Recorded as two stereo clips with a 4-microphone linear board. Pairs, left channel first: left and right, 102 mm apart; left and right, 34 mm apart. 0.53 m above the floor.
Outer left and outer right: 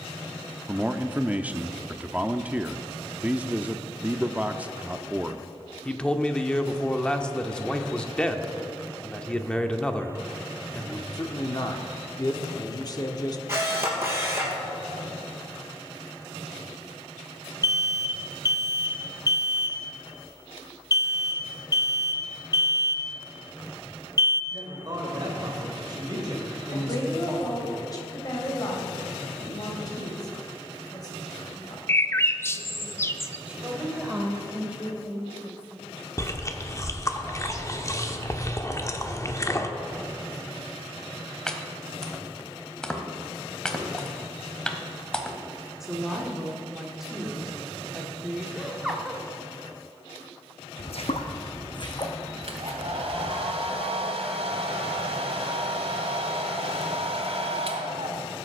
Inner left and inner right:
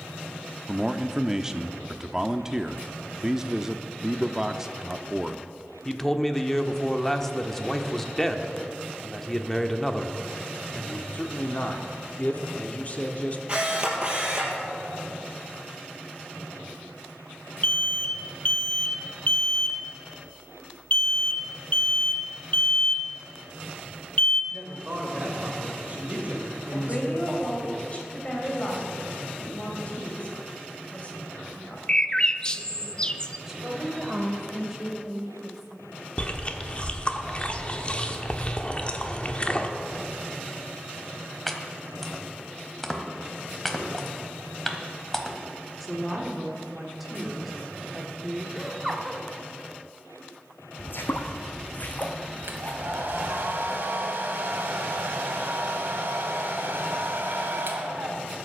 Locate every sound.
0.7 s a man speaking: 15° right (ahead or behind), 0.6 m
5.8 s a man speaking: 10° left (ahead or behind), 0.9 m
11.1 s a man speaking: 35° left (ahead or behind), 1.0 m
13.5 s a camera shutter: 25° right (ahead or behind), 3.5 m
17.6 s an alarm: 35° left (ahead or behind), 0.7 m
24.5 s a man speaking: 40° right (ahead or behind), 3 m
26.7 s a woman speaking: 35° left (ahead or behind), 3 m
31.9 s a bird: 25° left (ahead or behind), 0.6 m
33.5 s a woman speaking: 10° right (ahead or behind), 2.0 m
36.2 s chewing: 30° left (ahead or behind), 0.9 m
41.5 s chopping: 5° left (ahead or behind), 1.3 m
45.8 s a woman speaking: 5° right (ahead or behind), 1.6 m
48.5 s laughter: 5° right (ahead or behind), 1.4 m
50.8 s footsteps: 65° left (ahead or behind), 1.2 m; by 53.4 s 25° left (ahead or behind), 3 m
52.4 s a hair dryer: 65° right (ahead or behind), 1.8 m